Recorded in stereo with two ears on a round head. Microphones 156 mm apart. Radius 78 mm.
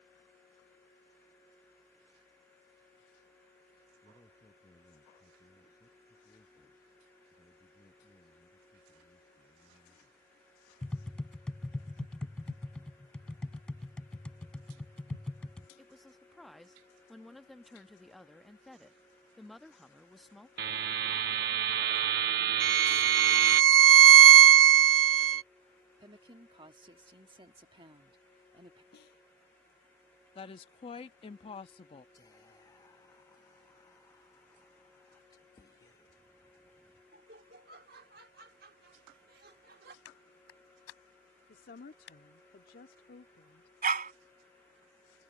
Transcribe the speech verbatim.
What I felt very well, taking out such preparation that I did not know how to keep it with me any longer. It was a surprise when one of them turned to the other and fed it. The mother hummer was small. Pemmican cost sixteen cents a pound, and a that is quite impossible. The summer term had just opened.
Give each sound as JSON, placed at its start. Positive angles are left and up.
{"t": 4.0, "sound": "a man speaking", "side_deg": 20}
{"t": 10.8, "sound": "tapping", "side_deg": 5}
{"t": 15.8, "sound": "a woman speaking", "side_deg": 0}
{"t": 20.6, "sound": "a buzzer", "side_deg": -60}
{"t": 22.6, "sound": "a violin", "side_deg": -85}
{"t": 26.0, "sound": "a woman speaking", "side_deg": -30}
{"t": 28.9, "sound": "a snare drum", "side_deg": 65}
{"t": 30.4, "sound": "a woman speaking", "side_deg": 30}
{"t": 32.1, "sound": "whispering", "side_deg": 20}
{"t": 37.1, "sound": "laughter", "side_deg": -60}
{"t": 40.0, "sound": "a clap", "side_deg": 80}
{"t": 41.5, "sound": "a woman speaking", "side_deg": 55}
{"t": 43.8, "sound": "a dog barking", "side_deg": -50}